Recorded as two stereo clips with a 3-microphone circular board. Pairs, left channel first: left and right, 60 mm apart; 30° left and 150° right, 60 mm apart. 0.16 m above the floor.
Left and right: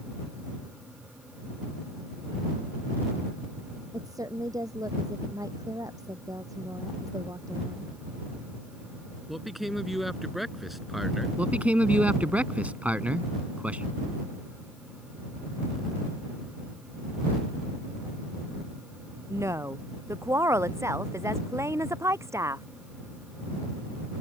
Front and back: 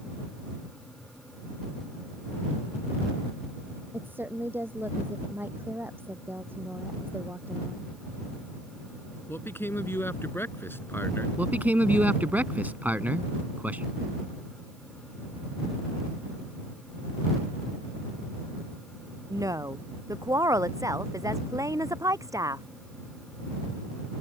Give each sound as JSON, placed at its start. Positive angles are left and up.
{"t": 3.9, "sound": "a woman speaking", "azimuth_deg": -95}
{"t": 9.3, "sound": "a man speaking", "azimuth_deg": 0}
{"t": 11.4, "sound": "a man speaking", "azimuth_deg": -130}
{"t": 19.3, "sound": "a woman speaking", "azimuth_deg": -125}